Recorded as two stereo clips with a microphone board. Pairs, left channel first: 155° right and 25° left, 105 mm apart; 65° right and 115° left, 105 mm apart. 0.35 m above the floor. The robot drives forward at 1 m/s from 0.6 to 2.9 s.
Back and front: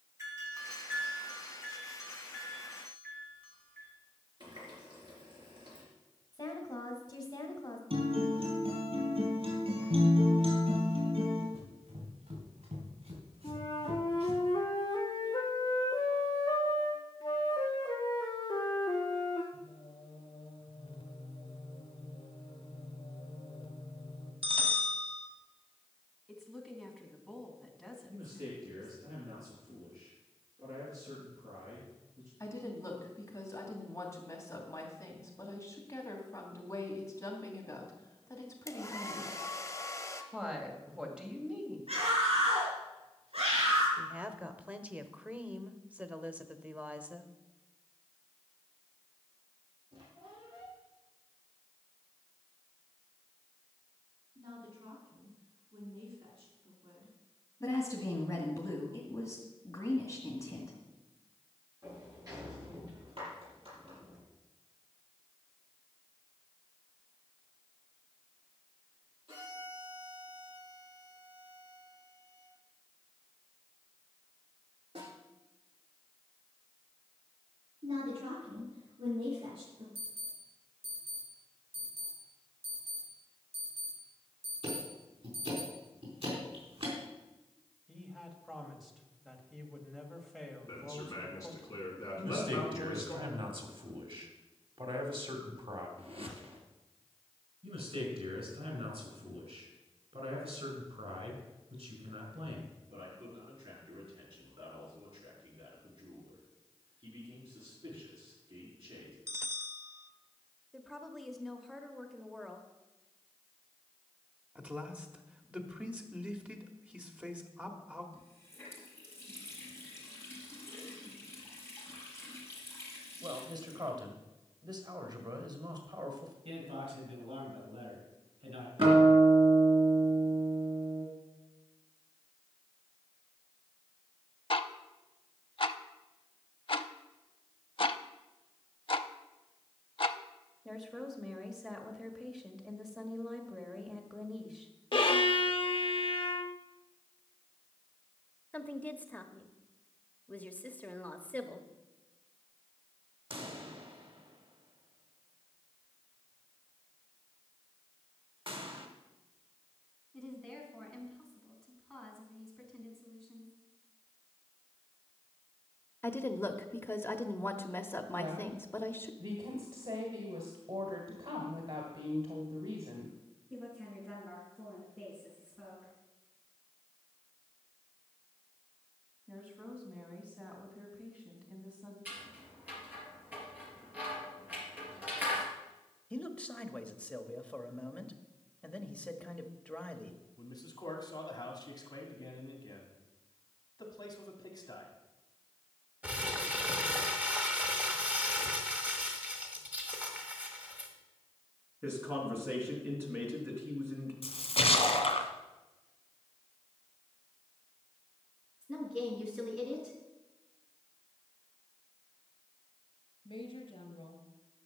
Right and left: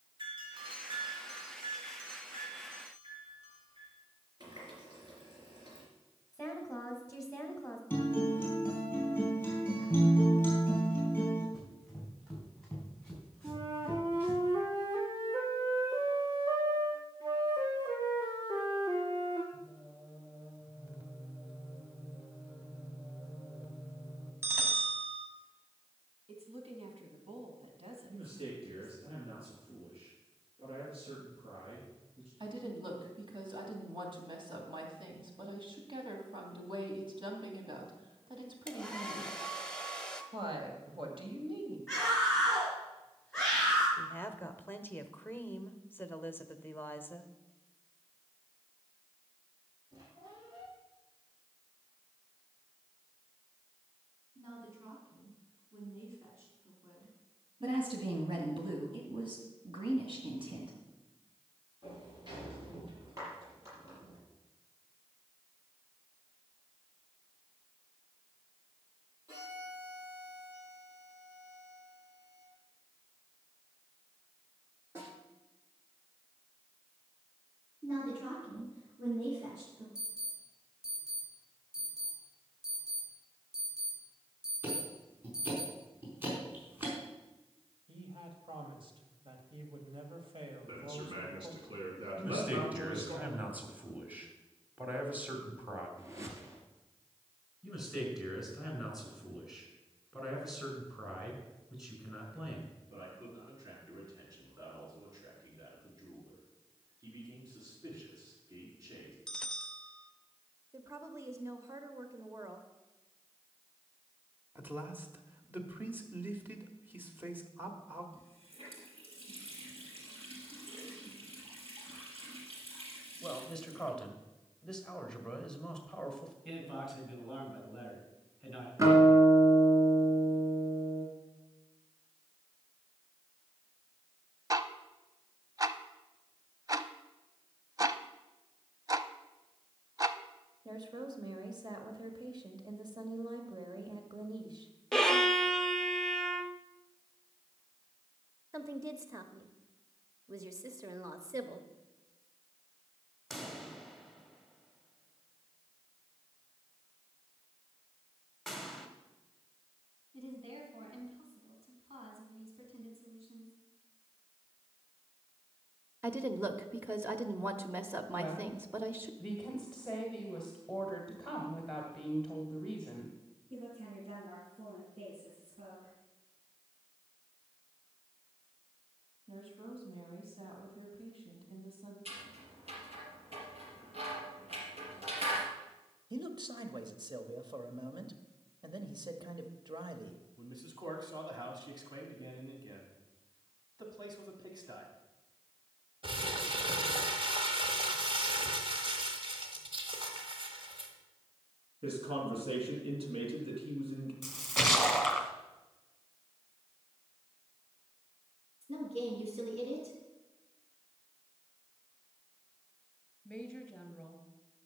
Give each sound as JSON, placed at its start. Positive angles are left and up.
{"t": 0.2, "sound": "a doorbell", "azimuth_deg": 80, "distance_m": 3.5}
{"t": 4.4, "sound": "a running tap", "azimuth_deg": 65, "distance_m": 4.0}
{"t": 6.3, "sound": "a woman speaking", "azimuth_deg": -145, "distance_m": 1.4}
{"t": 7.9, "sound": "a guitar", "azimuth_deg": 5, "distance_m": 4.0}
{"t": 11.5, "sound": "running footsteps", "azimuth_deg": 25, "distance_m": 6.0}
{"t": 13.4, "sound": "a flute", "azimuth_deg": 150, "distance_m": 3.5}
{"t": 19.5, "sound": "singing", "azimuth_deg": -175, "distance_m": 1.8}
{"t": 24.4, "sound": "a bell", "azimuth_deg": 50, "distance_m": 1.8}
{"t": 26.3, "sound": "a woman speaking", "azimuth_deg": 115, "distance_m": 2.5}
{"t": 28.1, "sound": "a man speaking", "azimuth_deg": 75, "distance_m": 5.5}
{"t": 32.4, "sound": "a woman speaking", "azimuth_deg": 145, "distance_m": 3.0}
{"t": 38.7, "sound": "a hair dryer", "azimuth_deg": -140, "distance_m": 1.1}
{"t": 40.3, "sound": "a woman speaking", "azimuth_deg": 100, "distance_m": 2.5}
{"t": 41.9, "sound": "a scream", "azimuth_deg": 20, "distance_m": 5.5}
{"t": 44.0, "sound": "a woman speaking", "azimuth_deg": -30, "distance_m": 0.8}
{"t": 49.9, "sound": "a squeak", "azimuth_deg": 60, "distance_m": 5.5}
{"t": 54.4, "sound": "a woman speaking", "azimuth_deg": 50, "distance_m": 4.5}
{"t": 57.6, "sound": "a woman speaking", "azimuth_deg": 145, "distance_m": 2.0}
{"t": 61.8, "sound": "a sliding door", "azimuth_deg": 75, "distance_m": 5.0}
{"t": 63.2, "sound": "a clap", "azimuth_deg": 55, "distance_m": 7.0}
{"t": 69.3, "sound": "a violin", "azimuth_deg": 55, "distance_m": 7.0}
{"t": 75.0, "sound": "a snare drum", "azimuth_deg": 45, "distance_m": 7.5}
{"t": 77.8, "sound": "a woman speaking", "azimuth_deg": 45, "distance_m": 6.0}
{"t": 80.0, "sound": "an alarm", "azimuth_deg": 30, "distance_m": 7.5}
{"t": 84.6, "sound": "ticking", "azimuth_deg": 45, "distance_m": 4.0}
{"t": 87.9, "sound": "a man speaking", "azimuth_deg": 110, "distance_m": 2.0}
{"t": 90.7, "sound": "a man speaking", "azimuth_deg": 140, "distance_m": 3.0}
{"t": 92.2, "sound": "a man speaking", "azimuth_deg": 40, "distance_m": 2.5}
{"t": 96.0, "sound": "a whoosh", "azimuth_deg": 50, "distance_m": 1.8}
{"t": 97.6, "sound": "a man speaking", "azimuth_deg": 25, "distance_m": 4.5}
{"t": 102.9, "sound": "a man speaking", "azimuth_deg": 55, "distance_m": 6.5}
{"t": 109.3, "sound": "a bell", "azimuth_deg": 5, "distance_m": 0.6}
{"t": 110.7, "sound": "a woman speaking", "azimuth_deg": 110, "distance_m": 1.1}
{"t": 114.5, "sound": "a man speaking", "azimuth_deg": 75, "distance_m": 1.4}
{"t": 118.1, "sound": "a running tap", "azimuth_deg": 135, "distance_m": 5.5}
{"t": 123.2, "sound": "a man speaking", "azimuth_deg": 10, "distance_m": 1.7}
{"t": 126.5, "sound": "a man speaking", "azimuth_deg": 25, "distance_m": 4.5}
{"t": 128.8, "sound": "a guitar", "azimuth_deg": 55, "distance_m": 3.0}
{"t": 134.5, "sound": "ticking", "azimuth_deg": 170, "distance_m": 0.5}
{"t": 140.7, "sound": "a woman speaking", "azimuth_deg": 105, "distance_m": 1.6}
{"t": 144.9, "sound": "a violin", "azimuth_deg": -150, "distance_m": 0.7}
{"t": 148.5, "sound": "a woman speaking", "azimuth_deg": 135, "distance_m": 1.0}
{"t": 153.3, "sound": "a pop", "azimuth_deg": 20, "distance_m": 1.4}
{"t": 160.1, "sound": "a woman speaking", "azimuth_deg": 115, "distance_m": 3.5}
{"t": 166.0, "sound": "a woman speaking", "azimuth_deg": 160, "distance_m": 0.9}
{"t": 168.1, "sound": "a woman speaking", "azimuth_deg": 15, "distance_m": 1.7}
{"t": 173.5, "sound": "a woman speaking", "azimuth_deg": 110, "distance_m": 4.0}
{"t": 179.3, "sound": "a woman speaking", "azimuth_deg": 100, "distance_m": 3.0}
{"t": 182.1, "sound": "scissors", "azimuth_deg": 95, "distance_m": 4.0}
{"t": 186.1, "sound": "a man speaking", "azimuth_deg": 125, "distance_m": 1.1}
{"t": 190.4, "sound": "a man speaking", "azimuth_deg": 155, "distance_m": 2.5}
{"t": 196.0, "sound": "crumpling", "azimuth_deg": 95, "distance_m": 1.5}
{"t": 201.8, "sound": "a man speaking", "azimuth_deg": 90, "distance_m": 3.5}
{"t": 204.2, "sound": "a splash", "azimuth_deg": -160, "distance_m": 2.0}
{"t": 208.6, "sound": "a woman speaking", "azimuth_deg": 105, "distance_m": 4.0}
{"t": 213.2, "sound": "a woman speaking", "azimuth_deg": -150, "distance_m": 2.0}